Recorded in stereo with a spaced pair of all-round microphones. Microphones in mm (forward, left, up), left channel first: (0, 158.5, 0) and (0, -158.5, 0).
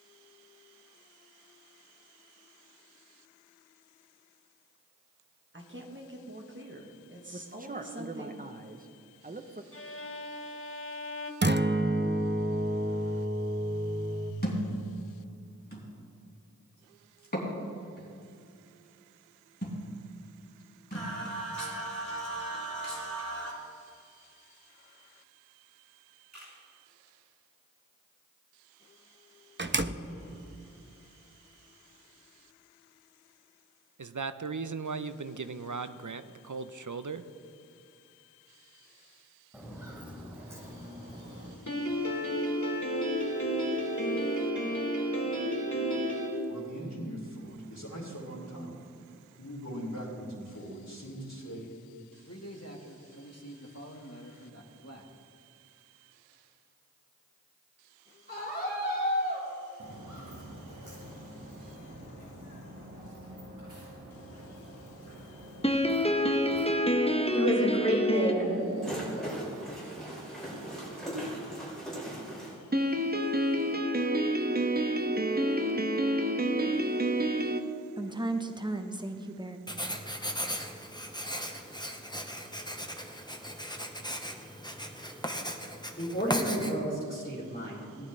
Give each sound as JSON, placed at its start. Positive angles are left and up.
{"t": 5.5, "sound": "a woman speaking", "side_deg": -35, "distance_m": 1.5}
{"t": 7.3, "sound": "a man speaking", "side_deg": -25, "distance_m": 0.6}
{"t": 9.7, "sound": "a violin", "side_deg": 40, "distance_m": 0.8}
{"t": 11.4, "sound": "a guitar", "side_deg": -35, "distance_m": 0.6}
{"t": 14.4, "sound": "a thud", "side_deg": 30, "distance_m": 3.0}
{"t": 20.9, "sound": "singing", "side_deg": -55, "distance_m": 2.5}
{"t": 26.3, "sound": "a camera shutter", "side_deg": -60, "distance_m": 4.5}
{"t": 29.6, "sound": "a door slam", "side_deg": -35, "distance_m": 0.6}
{"t": 34.0, "sound": "a man speaking", "side_deg": -70, "distance_m": 0.6}
{"t": 39.5, "sound": "footsteps", "side_deg": -5, "distance_m": 2.5}
{"t": 41.7, "sound": "a piano", "side_deg": 65, "distance_m": 2.0}
{"t": 46.5, "sound": "a man speaking", "side_deg": 80, "distance_m": 2.5}
{"t": 52.3, "sound": "a man speaking", "side_deg": 50, "distance_m": 1.5}
{"t": 58.3, "sound": "a scream", "side_deg": 30, "distance_m": 3.0}
{"t": 59.8, "sound": "footsteps", "side_deg": -65, "distance_m": 3.0}
{"t": 65.6, "sound": "a piano", "side_deg": 20, "distance_m": 0.7}
{"t": 67.3, "sound": "a woman speaking", "side_deg": -25, "distance_m": 5.0}
{"t": 68.8, "sound": "a rattle", "side_deg": 0, "distance_m": 5.0}
{"t": 72.7, "sound": "a piano", "side_deg": -30, "distance_m": 0.7}
{"t": 78.0, "sound": "a woman speaking", "side_deg": -15, "distance_m": 0.8}
{"t": 79.7, "sound": "writing", "side_deg": 15, "distance_m": 0.9}
{"t": 86.0, "sound": "a man speaking", "side_deg": 25, "distance_m": 4.0}